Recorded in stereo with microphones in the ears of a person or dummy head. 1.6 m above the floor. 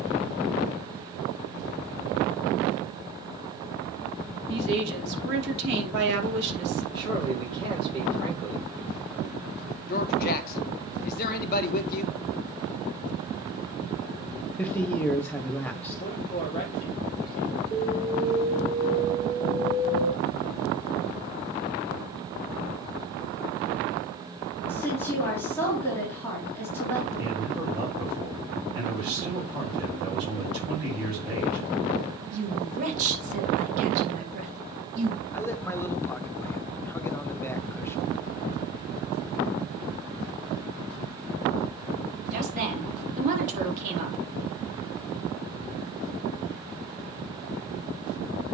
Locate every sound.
4.5 s a woman speaking: 65° right (ahead or behind), 2.5 m
6.9 s a man speaking: 30° right (ahead or behind), 6 m
9.9 s a man speaking: 50° left (ahead or behind), 1.3 m
14.6 s a man speaking: 10° left (ahead or behind), 0.8 m
16.0 s a man speaking: 25° left (ahead or behind), 1.5 m
17.7 s an alarm: 45° right (ahead or behind), 6 m
24.7 s a woman speaking: 10° left (ahead or behind), 3.5 m
27.2 s a man speaking: 30° right (ahead or behind), 5 m
32.3 s a woman speaking: 45° right (ahead or behind), 3 m
35.3 s a man speaking: 15° left (ahead or behind), 0.8 m
42.3 s a woman speaking: 45° right (ahead or behind), 4 m